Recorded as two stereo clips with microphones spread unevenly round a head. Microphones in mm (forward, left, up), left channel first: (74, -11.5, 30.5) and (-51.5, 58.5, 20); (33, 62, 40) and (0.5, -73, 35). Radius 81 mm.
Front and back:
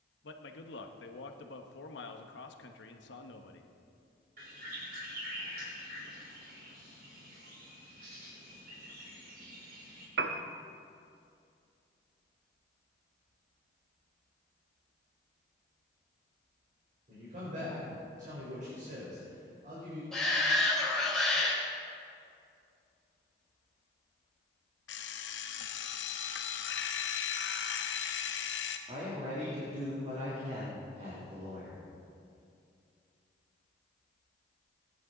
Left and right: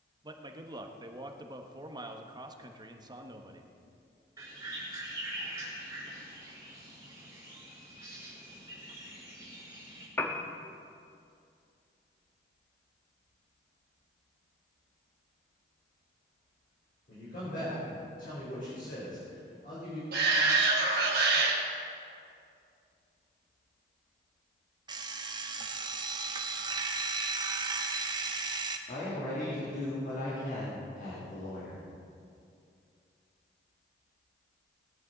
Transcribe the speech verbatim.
But my good luck, they walked about four miles across country and saw nobody. When you come back, tell me what she says. I'll give you I am ready to do what I can, Pat the lawyer.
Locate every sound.
0.2 s a man speaking: 40° right, 1.1 m
4.4 s a bird: 175° right, 4 m
10.2 s a piano: 150° left, 0.8 m
17.1 s a man speaking: 115° left, 4.5 m
20.1 s a shout: 115° right, 2 m
24.9 s an alarm clock: 40° right, 0.8 m
28.9 s a man speaking: 110° left, 3 m